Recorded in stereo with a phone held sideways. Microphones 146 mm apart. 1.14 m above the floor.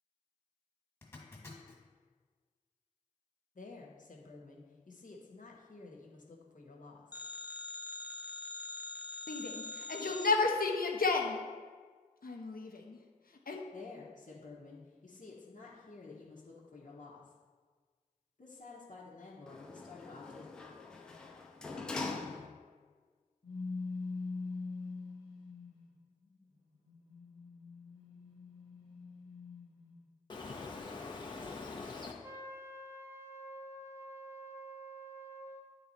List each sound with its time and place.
1.0 s a zipper: 20° left (ahead or behind), 1.6 m
3.5 s a woman speaking: 65° left (ahead or behind), 1.2 m
7.1 s a phone ringing: 15° right (ahead or behind), 0.6 m
9.3 s a shout: 90° left, 0.9 m
13.7 s a woman speaking: 60° left (ahead or behind), 1.2 m
19.5 s a sliding door: 5° left (ahead or behind), 0.7 m
23.4 s a pop: 35° left (ahead or behind), 1.9 m
30.3 s a bird: 30° left (ahead or behind), 0.9 m
32.2 s a trumpet: 15° right (ahead or behind), 0.5 m